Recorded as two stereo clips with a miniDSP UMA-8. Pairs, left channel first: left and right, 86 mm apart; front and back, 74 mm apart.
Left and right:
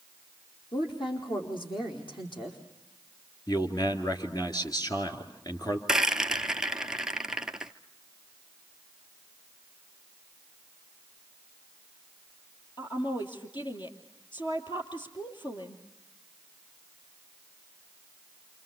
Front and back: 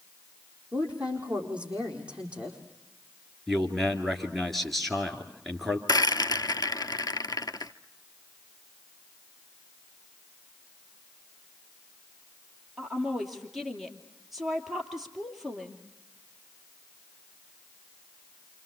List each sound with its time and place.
0.7 s a woman speaking: 105° left, 4.5 m
3.5 s a man speaking: 90° left, 2.5 m
5.9 s a rattle: 5° right, 0.7 m
12.8 s a woman speaking: 95° left, 3 m